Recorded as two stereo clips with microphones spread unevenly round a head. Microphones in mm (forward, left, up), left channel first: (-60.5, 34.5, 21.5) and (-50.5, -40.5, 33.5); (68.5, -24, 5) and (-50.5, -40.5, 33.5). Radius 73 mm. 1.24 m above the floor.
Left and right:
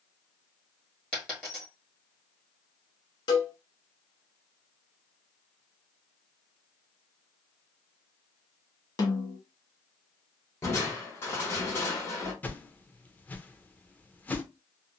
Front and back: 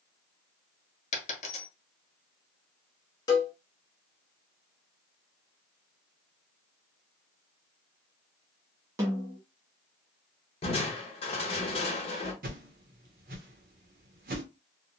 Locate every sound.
1.1 s a dropped coin: 10° left, 1.4 m
3.3 s a cowbell: 70° left, 0.8 m
9.0 s a snare drum: 115° left, 1.0 m
10.6 s crushing: 40° left, 1.1 m
12.4 s a whoosh: 165° left, 0.7 m